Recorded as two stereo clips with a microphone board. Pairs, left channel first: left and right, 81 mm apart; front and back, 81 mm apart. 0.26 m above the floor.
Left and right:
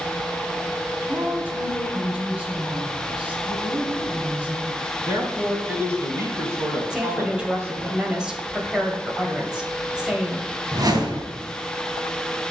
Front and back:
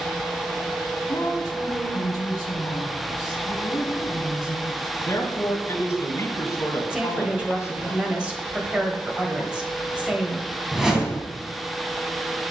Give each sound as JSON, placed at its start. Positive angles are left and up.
{"t": 1.1, "sound": "a woman speaking", "azimuth_deg": -25, "distance_m": 1.5}
{"t": 5.0, "sound": "a man speaking", "azimuth_deg": -45, "distance_m": 2.5}
{"t": 6.9, "sound": "a woman speaking", "azimuth_deg": -140, "distance_m": 1.5}
{"t": 10.7, "sound": "a whoosh", "azimuth_deg": -95, "distance_m": 2.0}